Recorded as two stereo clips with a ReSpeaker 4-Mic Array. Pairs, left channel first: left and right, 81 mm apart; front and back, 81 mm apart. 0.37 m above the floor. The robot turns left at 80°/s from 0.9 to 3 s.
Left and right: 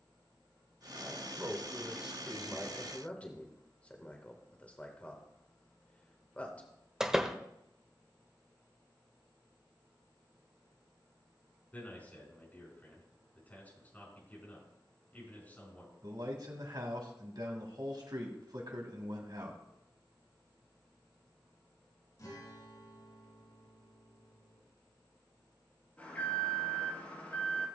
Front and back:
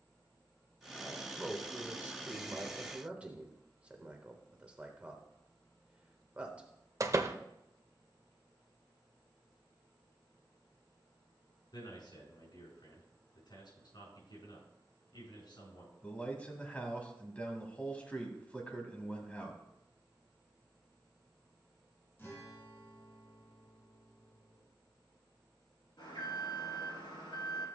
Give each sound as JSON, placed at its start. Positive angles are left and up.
{"t": 1.0, "sound": "a man speaking", "azimuth_deg": -70, "distance_m": 1.1}
{"t": 7.0, "sound": "a door slam", "azimuth_deg": -170, "distance_m": 0.7}
{"t": 11.7, "sound": "a man speaking", "azimuth_deg": 20, "distance_m": 4.5}
{"t": 16.0, "sound": "a man speaking", "azimuth_deg": -70, "distance_m": 2.5}
{"t": 22.2, "sound": "a guitar", "azimuth_deg": 55, "distance_m": 3.5}
{"t": 26.0, "sound": "an alarm", "azimuth_deg": 20, "distance_m": 4.5}